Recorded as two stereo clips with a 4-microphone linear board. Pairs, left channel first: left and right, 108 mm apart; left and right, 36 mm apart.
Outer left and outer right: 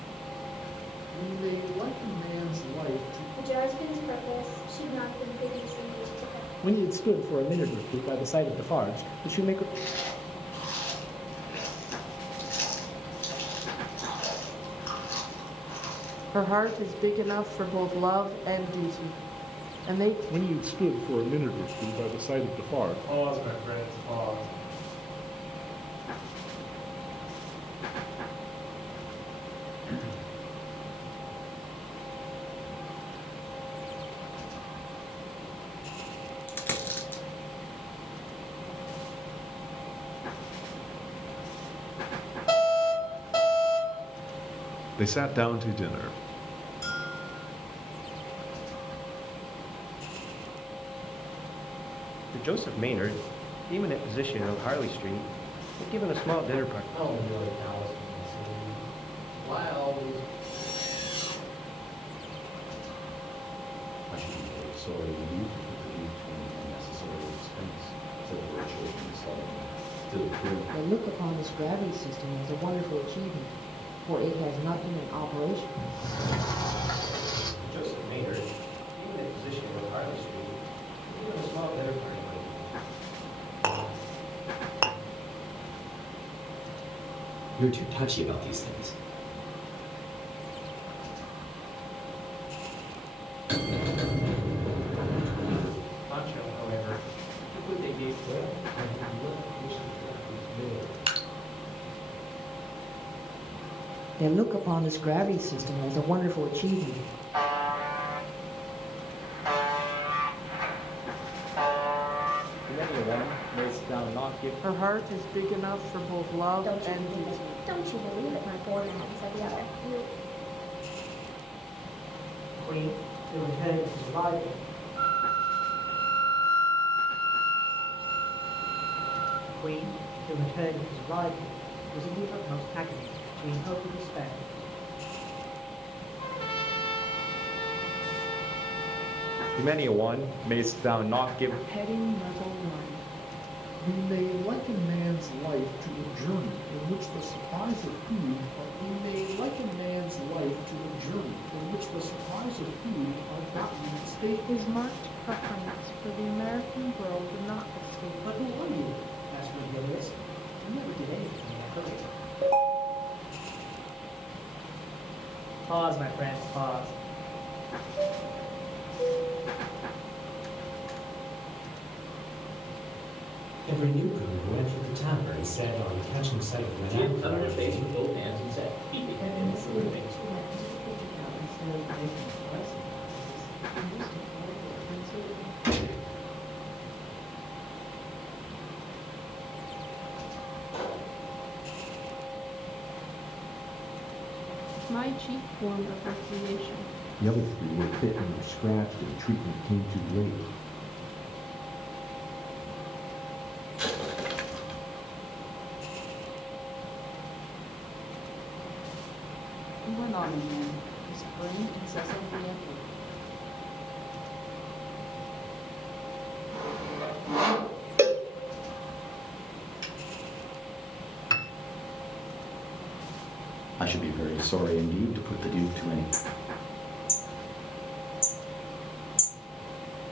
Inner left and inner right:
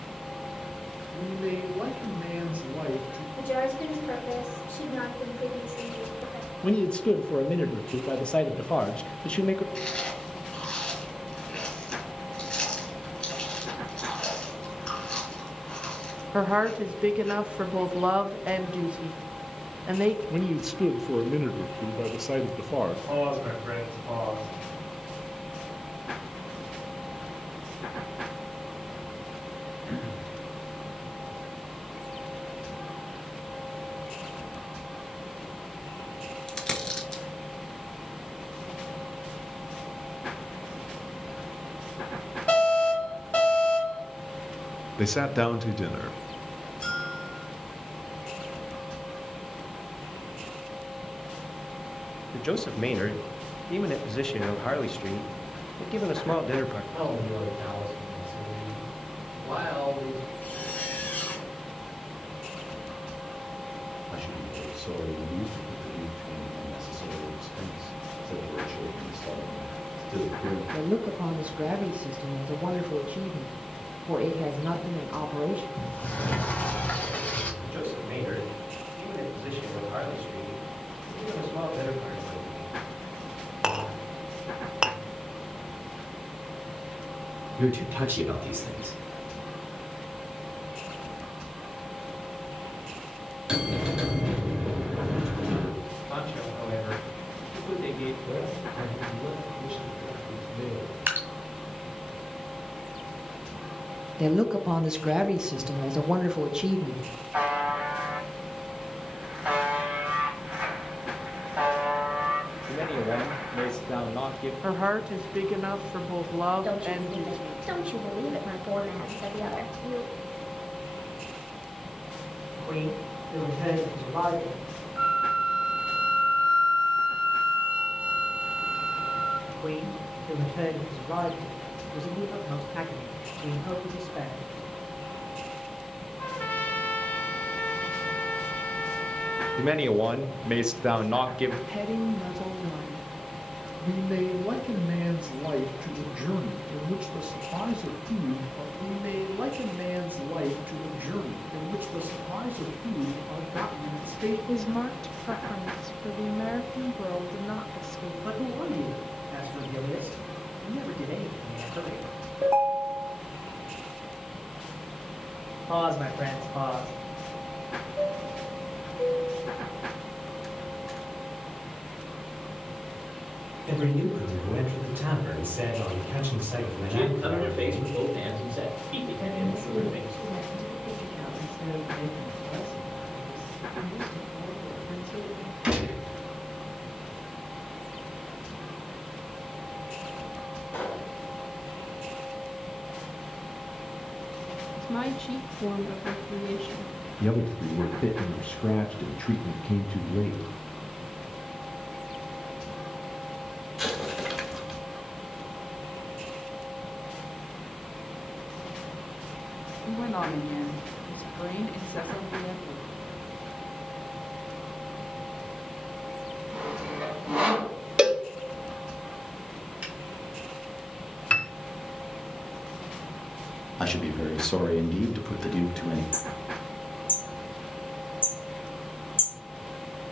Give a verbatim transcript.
When they light the man's life, the Jarskyn's purpose should not completely treated to her. When he had stood for a minute or two by the side of Defarge, the shoemaker... Her heart is big enough for both love and duty. And they... When he had stood for a minute or two by the side of Defarge... Pause, my friends, pause. They sat down to dinner. For Joseph Maynard, even at position of Harley Street, had given a small dinner party. Oh, really, Alice? Why always? I should be very sorry indeed for putting you to an unnecessary expense, said the children suddenly, still clearly. They look upon this gravity system as a wonderful achievement, for it has not been in operation. Joseph Maynard, even at position of Harley Street, had given a small dinner party one evening. You're too touchy about these things. Sancho, however, took what they gave. Well, I would not wish to practice there. They look upon this gravity system as a wonderful achievement. To many a woman, mayst thou not give... Her heart is big enough for both love don't and duty. Don't you believe it, my poor man, said the other. You... Queen, your revenge is arriving. Queen, your return is arriving. It was in the utmost agony, between hope and despair. To many a one, mayst thou not give... Petting muzzle one. We may liken man's life to a journey in which the supplies of food are... We may liken man's life to a journey in which the supplies of food are gotten in state... His marked preference for the American girl did not escape. But who are you? asked Virgilius. You never did anything in a hurry. Pause, my friends, pause. Every newcomer who entered the tavern said on catching sight of Madame... Jim covered her face with both hands and said, keep it and in the surveys. She went into the kitchen now instead of making a fuss about things. You must have called her a prince. My chief form of recreation. The other three were bitten or scratched and treatment came too late. He went on again, his brain incessantly at work. I should be very sorry indeed to put the Duke to any...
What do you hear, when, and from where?
1.1 s a man speaking: 45° right (ahead or behind), 2.0 m
3.4 s a woman speaking: 65° left (ahead or behind), 2.5 m
6.6 s a man speaking: 30° left (ahead or behind), 0.6 m
9.8 s chewing: 25° left (ahead or behind), 3.5 m
16.3 s a woman speaking: 35° right (ahead or behind), 0.6 m
20.3 s a man speaking: 10° right (ahead or behind), 0.6 m
23.1 s a man speaking: 65° right (ahead or behind), 3.5 m
29.9 s throat clearing: centre (ahead or behind), 1.6 m
36.5 s a dropped coin: 20° left (ahead or behind), 1.1 m
42.5 s an alarm: 45° left (ahead or behind), 2.5 m
45.0 s a man speaking: 10° left (ahead or behind), 0.6 m
46.8 s a bell: 30° left (ahead or behind), 1.5 m
52.3 s a man speaking: 15° left (ahead or behind), 0.5 m
56.9 s a man speaking: 45° right (ahead or behind), 3.5 m
60.4 s a zipper: 60° left (ahead or behind), 1.4 m
64.1 s a man speaking: 15° right (ahead or behind), 2.5 m
70.7 s a woman speaking: 40° right (ahead or behind), 0.7 m
75.8 s a sliding door: 45° left (ahead or behind), 1.3 m
77.6 s a man speaking: 55° right (ahead or behind), 3.5 m
83.6 s a clink: 25° right (ahead or behind), 0.5 m
87.6 s a man speaking: 75° right (ahead or behind), 2.5 m
93.5 s a bell: 20° right (ahead or behind), 2.5 m
96.1 s a man speaking: 25° left (ahead or behind), 3 m
98.2 s a man speaking: 20° right (ahead or behind), 3 m
101.1 s dripping: 70° right (ahead or behind), 1.8 m
104.2 s a woman speaking: 20° right (ahead or behind), 0.8 m
107.3 s a buzzer: 40° right (ahead or behind), 3.5 m
112.7 s a man speaking: 20° left (ahead or behind), 0.6 m
114.6 s a woman speaking: 30° right (ahead or behind), 0.5 m
116.6 s a woman speaking: 30° right (ahead or behind), 1.1 m
122.5 s a man speaking: 35° right (ahead or behind), 3.5 m
125.0 s a flute: 65° right (ahead or behind), 2 m
129.5 s a man speaking: 10° left (ahead or behind), 1.0 m
136.2 s a trumpet: 65° left (ahead or behind), 1.0 m
139.6 s a man speaking: 20° right (ahead or behind), 0.6 m
141.7 s a woman speaking: 10° right (ahead or behind), 0.8 m
143.8 s a man speaking: 30° right (ahead or behind), 1.0 m
148.8 s a man speaking: 60° right (ahead or behind), 1.4 m
154.5 s a woman speaking: 15° left (ahead or behind), 0.8 m
158.2 s a man speaking: 60° right (ahead or behind), 1.3 m
162.4 s a ringtone: 80° right, 0.7 m
165.7 s a man speaking: 10° right (ahead or behind), 1.0 m
168.0 s a chime: centre (ahead or behind), 0.6 m
173.7 s a man speaking: 65° right (ahead or behind), 2.5 m
176.9 s a man speaking: 30° right (ahead or behind), 3.5 m
179.2 s a woman speaking: 35° right (ahead or behind), 3 m
181.3 s a woman speaking: 50° left (ahead or behind), 3 m
185.6 s a gunshot: 25° right (ahead or behind), 3.5 m
190.7 s a pop: 85° left, 2 m
194.8 s a woman speaking: 10° left (ahead or behind), 0.6 m
197.2 s a man speaking: 35° left (ahead or behind), 0.7 m
203.8 s an explosion: 5° right (ahead or behind), 1.4 m
209.9 s a woman speaking: 45° left (ahead or behind), 0.9 m
216.5 s sawing: 35° right (ahead or behind), 3.5 m
218.0 s a cowbell: 25° right (ahead or behind), 0.6 m
219.8 s a finger snap: 40° right (ahead or behind), 4 m
221.3 s a piano: 35° left (ahead or behind), 0.7 m
223.8 s a man speaking: 20° left (ahead or behind), 1.2 m
226.1 s hammering: 65° left (ahead or behind), 1.7 m